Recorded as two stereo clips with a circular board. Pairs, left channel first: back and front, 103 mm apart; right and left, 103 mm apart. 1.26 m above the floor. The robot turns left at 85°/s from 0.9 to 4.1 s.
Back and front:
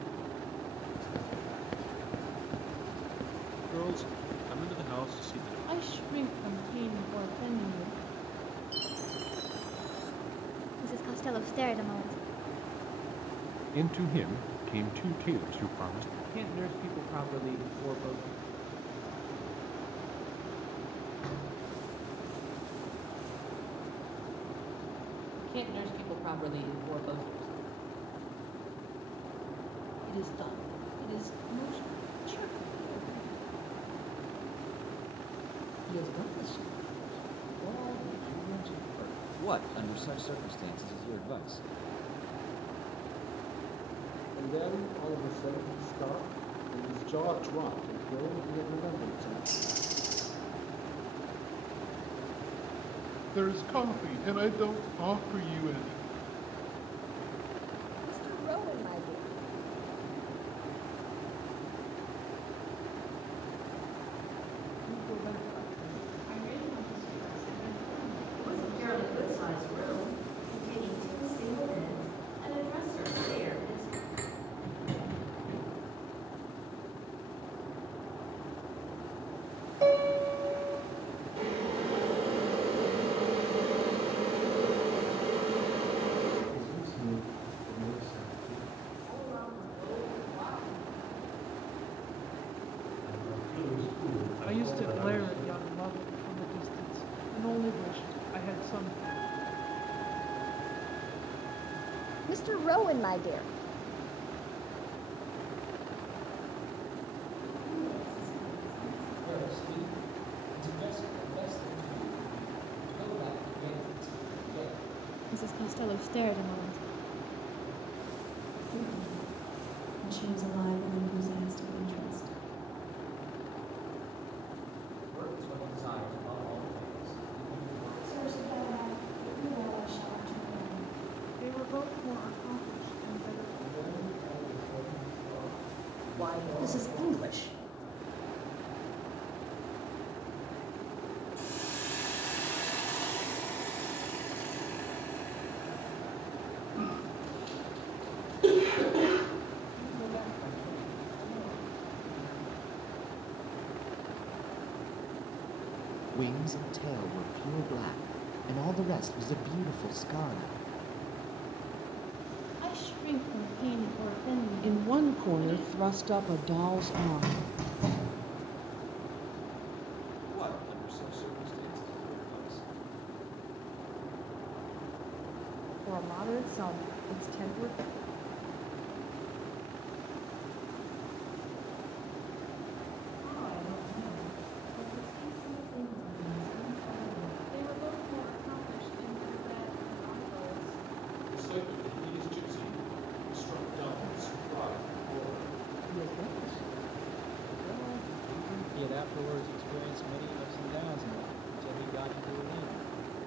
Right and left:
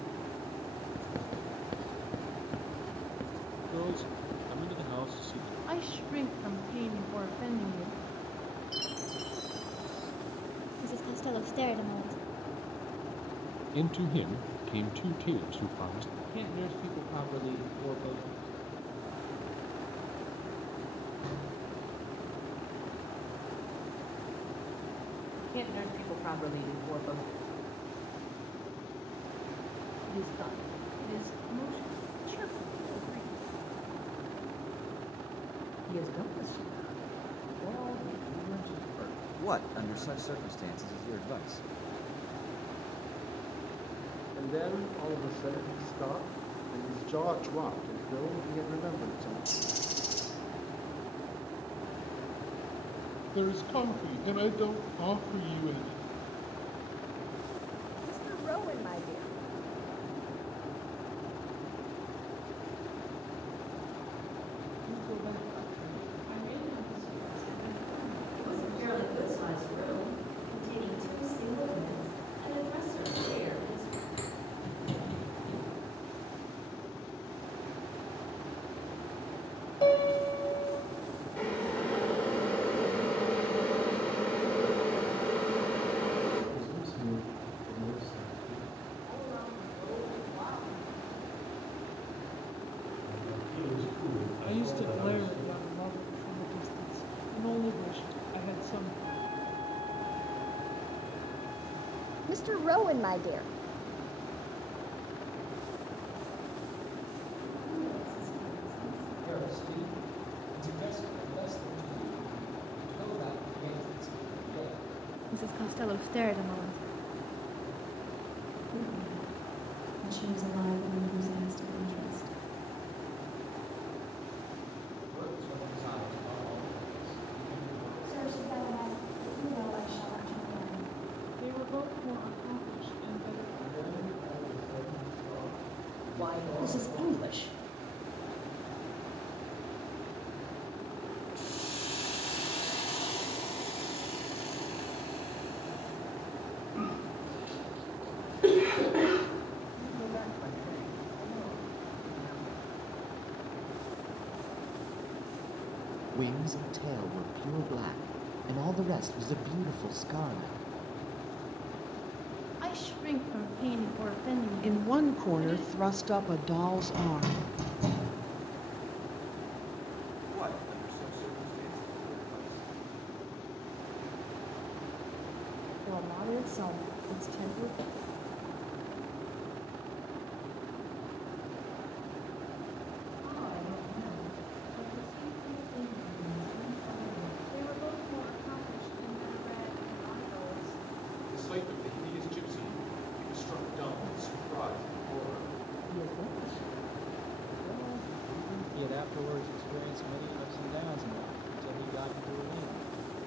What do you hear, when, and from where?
0.9 s writing: 155° left, 0.8 m; by 4.7 s 110° right, 0.8 m
3.7 s a man speaking: 115° left, 0.5 m; by 5.6 s 80° left, 0.5 m
5.7 s a woman speaking: 10° left, 0.8 m
8.7 s a chime: 5° left, 1.4 m
10.8 s a woman speaking: 100° right, 0.6 m
13.7 s a man speaking: 70° right, 0.5 m
16.2 s a man speaking: 70° right, 0.9 m
21.2 s knocking: 95° left, 3.5 m
25.4 s a man speaking: 25° right, 2 m
30.1 s a woman speaking: 160° left, 1.6 m
35.9 s a man speaking: 155° right, 1.7 m
39.4 s a man speaking: 150° right, 0.5 m
44.4 s a man speaking: 170° right, 1.4 m
49.5 s a bird: 105° right, 4.5 m
53.4 s a man speaking: 75° right, 1.0 m
58.0 s a woman speaking: 25° right, 0.9 m
64.9 s a man speaking: 130° left, 2 m
66.3 s a woman speaking: 60° left, 8 m
68.4 s a woman speaking: 70° left, 10 m
72.8 s a bell: 70° right, 4 m
79.8 s a piano: 55° right, 2.5 m
81.4 s boiling: 15° right, 4.5 m
86.5 s a man speaking: 65° left, 9 m
89.1 s a woman speaking: 40° left, 5 m
93.0 s a man speaking: 70° left, 6.5 m
94.5 s a woman speaking: 105° right, 1.3 m
99.0 s a trumpet: 115° left, 5.5 m
102.3 s a woman speaking: 135° left, 0.6 m
107.4 s a woman speaking: 70° left, 10 m
109.2 s a man speaking: 40° right, 6 m
115.3 s a woman speaking: 165° left, 0.9 m
118.7 s a woman speaking: 135° left, 3 m
125.1 s a man speaking: 55° left, 8 m
128.0 s a woman speaking: 15° right, 8 m
131.4 s a woman speaking: 120° left, 2 m
133.5 s a man speaking: 20° left, 7 m
136.2 s a man speaking: 55° left, 2 m
141.4 s a hiss: 110° right, 2 m
146.8 s a cough: 15° left, 4 m
149.8 s a man speaking: 150° right, 3 m
156.1 s a man speaking: 135° left, 0.9 m
162.6 s a woman speaking: straight behind, 2 m
164.6 s a woman speaking: 5° right, 0.7 m
166.8 s a zipper: 70° left, 9.5 m
170.3 s a man speaking: 160° left, 2.5 m
175.9 s a woman speaking: 75° left, 1.2 m
177.8 s a snare drum: 60° right, 1.7 m
183.2 s a woman speaking: 135° left, 6 m
187.5 s a woman speaking: 35° right, 2 m
191.3 s a man speaking: 10° right, 4 m
195.9 s a man speaking: 105° right, 1.3 m
198.8 s a man speaking: 40° left, 0.9 m